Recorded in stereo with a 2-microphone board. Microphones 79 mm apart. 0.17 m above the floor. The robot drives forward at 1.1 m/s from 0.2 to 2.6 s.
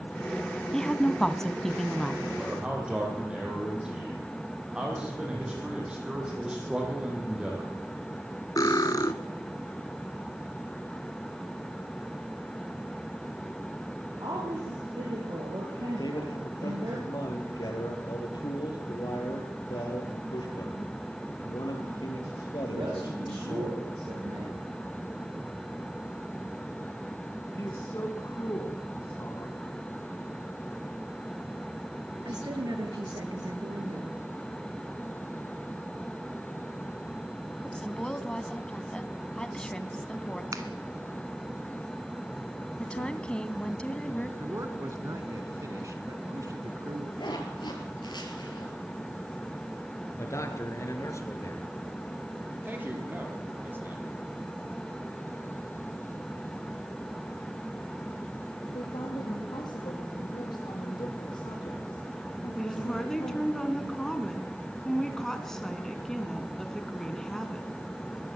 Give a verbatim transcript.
He had no thoughts of keeping alive. How dark an error indeed. Ours has been a history of spiritual struggle and endeavor. All this is physical. What kind of money together, all the tools, the wire, drive, and this one. One of the things together. That's to be sure. He's so cool. I stood another few seconds in the window. Cook some boiled rice on a platter, hide the shrimps, and pork. The time came when Duda emerged. The work was not yet finished. A doctor and a nurse were there. Thank you. No, it's not. They found it impossible to focus on different subjects. We had hardly turned on the common when we caught sight again of the green habit.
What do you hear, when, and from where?
0.7 s a woman speaking: 5° left (ahead or behind), 1.2 m
2.3 s a man speaking: 15° right (ahead or behind), 6.5 m
8.6 s cutlery clinking: 50° left (ahead or behind), 1.0 m
14.2 s a woman speaking: 70° right (ahead or behind), 4.5 m
16.0 s a man speaking: 60° left (ahead or behind), 3.5 m
22.7 s a man speaking: 75° right (ahead or behind), 7.5 m
27.6 s a man speaking: 40° left (ahead or behind), 1.6 m
32.2 s a woman speaking: 60° right (ahead or behind), 3 m
37.6 s a woman speaking: 10° left (ahead or behind), 1.0 m
40.5 s a finger snap: 45° right (ahead or behind), 1.7 m
42.8 s a woman speaking: 15° left (ahead or behind), 1.0 m
44.4 s a man speaking: 40° right (ahead or behind), 1.9 m
47.2 s a zipper: 70° left (ahead or behind), 4 m
50.2 s a man speaking: 35° left (ahead or behind), 2.5 m
52.6 s a man speaking: 25° right (ahead or behind), 4 m
58.7 s a woman speaking: 75° left (ahead or behind), 6.5 m
62.6 s a woman speaking: 5° left (ahead or behind), 2 m